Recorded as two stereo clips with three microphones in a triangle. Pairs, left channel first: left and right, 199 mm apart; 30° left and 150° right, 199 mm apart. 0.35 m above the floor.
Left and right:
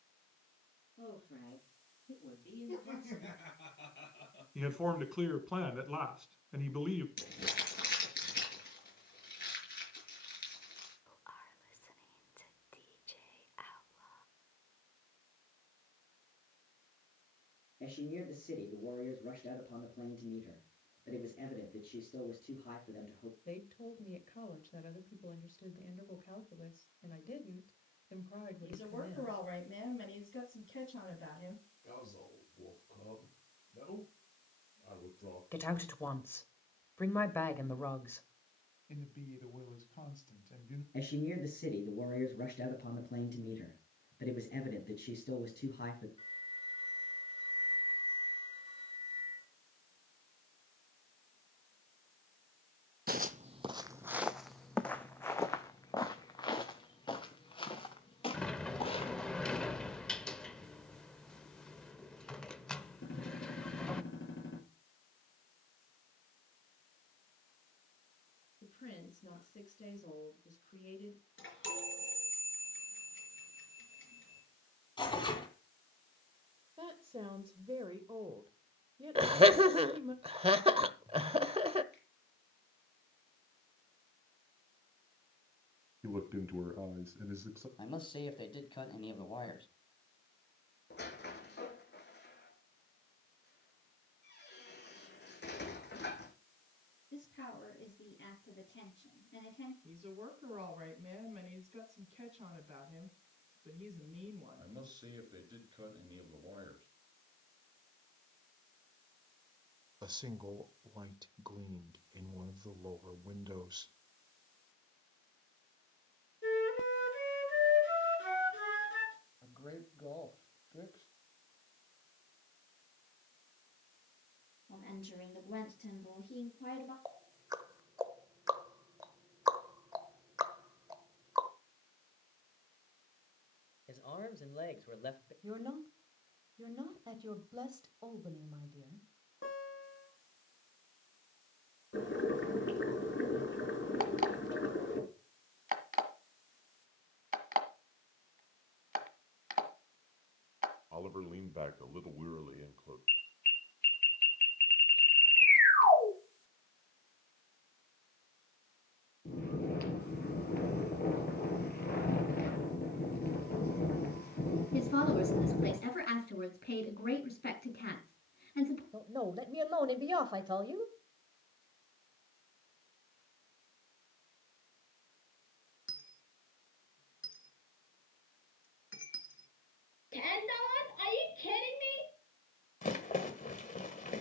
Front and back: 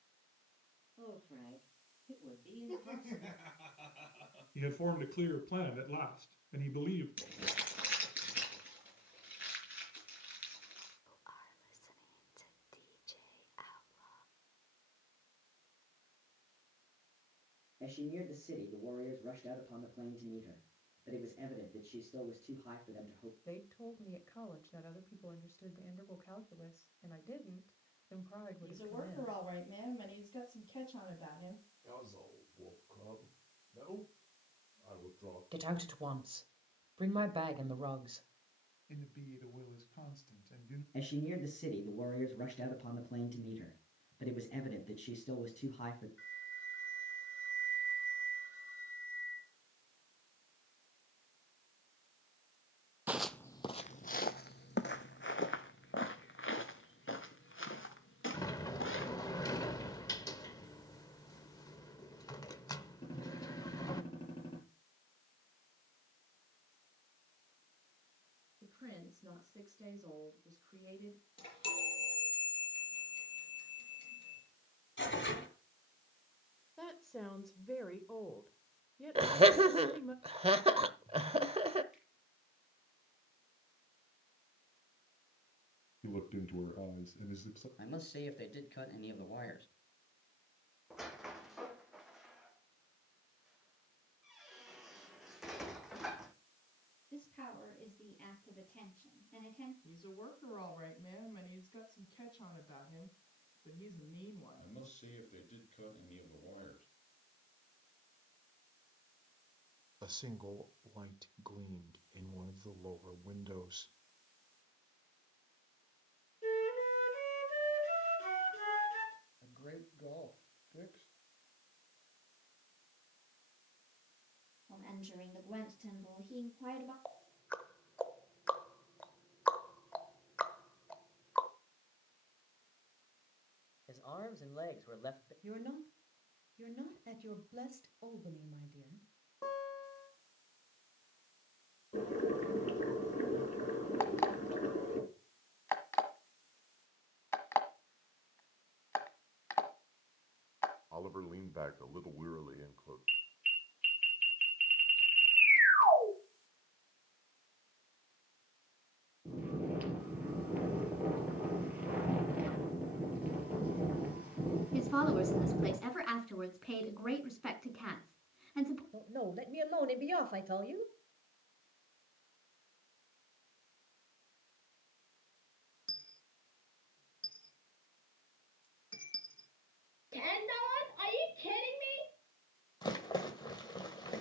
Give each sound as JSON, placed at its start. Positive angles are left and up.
{"t": 1.0, "sound": "a man speaking", "azimuth_deg": 120, "distance_m": 9.0}
{"t": 2.7, "sound": "laughter", "azimuth_deg": 120, "distance_m": 8.5}
{"t": 4.5, "sound": "a man speaking", "azimuth_deg": -5, "distance_m": 2.5}
{"t": 7.2, "sound": "crumpling", "azimuth_deg": 130, "distance_m": 6.0}
{"t": 11.1, "sound": "whispering", "azimuth_deg": 35, "distance_m": 0.8}
{"t": 17.8, "sound": "a man speaking", "azimuth_deg": 135, "distance_m": 6.0}
{"t": 23.4, "sound": "a woman speaking", "azimuth_deg": 100, "distance_m": 1.9}
{"t": 28.6, "sound": "a woman speaking", "azimuth_deg": 100, "distance_m": 8.5}
{"t": 31.8, "sound": "a man speaking", "azimuth_deg": 135, "distance_m": 8.0}
{"t": 35.5, "sound": "a woman speaking", "azimuth_deg": 160, "distance_m": 1.6}
{"t": 38.9, "sound": "a man speaking", "azimuth_deg": 55, "distance_m": 2.5}
{"t": 40.9, "sound": "a man speaking", "azimuth_deg": 75, "distance_m": 2.5}
{"t": 46.2, "sound": "a flute", "azimuth_deg": 30, "distance_m": 2.0}
{"t": 53.1, "sound": "footsteps", "azimuth_deg": -70, "distance_m": 0.6}
{"t": 58.3, "sound": "a sliding door", "azimuth_deg": 15, "distance_m": 0.7}
{"t": 63.0, "sound": "a gunshot", "azimuth_deg": 95, "distance_m": 5.5}
{"t": 68.6, "sound": "a woman speaking", "azimuth_deg": 140, "distance_m": 5.0}
{"t": 71.4, "sound": "a chime", "azimuth_deg": 90, "distance_m": 4.5}
{"t": 75.0, "sound": "tearing paper", "azimuth_deg": 25, "distance_m": 3.0}
{"t": 76.8, "sound": "a woman speaking", "azimuth_deg": -55, "distance_m": 1.2}
{"t": 79.2, "sound": "laughter", "azimuth_deg": -120, "distance_m": 0.9}
{"t": 81.9, "sound": "a finger snap", "azimuth_deg": 120, "distance_m": 7.0}
{"t": 86.0, "sound": "a man speaking", "azimuth_deg": -15, "distance_m": 1.7}
{"t": 87.8, "sound": "a man speaking", "azimuth_deg": 30, "distance_m": 2.5}
{"t": 90.9, "sound": "a squeak", "azimuth_deg": 120, "distance_m": 1.7}
{"t": 97.1, "sound": "a woman speaking", "azimuth_deg": 115, "distance_m": 6.5}
{"t": 99.8, "sound": "a woman speaking", "azimuth_deg": -35, "distance_m": 3.5}
{"t": 104.6, "sound": "a man speaking", "azimuth_deg": -25, "distance_m": 5.0}
{"t": 110.0, "sound": "a man speaking", "azimuth_deg": -125, "distance_m": 0.9}
{"t": 116.4, "sound": "a flute", "azimuth_deg": 80, "distance_m": 4.5}
{"t": 119.4, "sound": "a man speaking", "azimuth_deg": 25, "distance_m": 1.5}
{"t": 124.7, "sound": "a woman speaking", "azimuth_deg": 125, "distance_m": 7.5}
{"t": 127.0, "sound": "ticking", "azimuth_deg": -45, "distance_m": 1.0}
{"t": 133.9, "sound": "a man speaking", "azimuth_deg": 95, "distance_m": 1.1}
{"t": 135.4, "sound": "a woman speaking", "azimuth_deg": -155, "distance_m": 2.0}
{"t": 139.4, "sound": "a guitar", "azimuth_deg": 105, "distance_m": 5.5}
{"t": 141.9, "sound": "boiling", "azimuth_deg": 85, "distance_m": 4.5}
{"t": 144.0, "sound": "an alarm clock", "azimuth_deg": -50, "distance_m": 1.4}
{"t": 150.9, "sound": "a man speaking", "azimuth_deg": -95, "distance_m": 1.0}
{"t": 153.1, "sound": "an alarm", "azimuth_deg": 125, "distance_m": 4.5}
{"t": 159.2, "sound": "snoring", "azimuth_deg": 125, "distance_m": 4.5}
{"t": 164.7, "sound": "a woman speaking", "azimuth_deg": 120, "distance_m": 4.5}
{"t": 168.9, "sound": "a woman speaking", "azimuth_deg": -150, "distance_m": 1.2}
{"t": 175.9, "sound": "a dropped coin", "azimuth_deg": 90, "distance_m": 1.3}
{"t": 180.1, "sound": "a shout", "azimuth_deg": 135, "distance_m": 5.0}
{"t": 182.8, "sound": "a rattle", "azimuth_deg": 85, "distance_m": 1.8}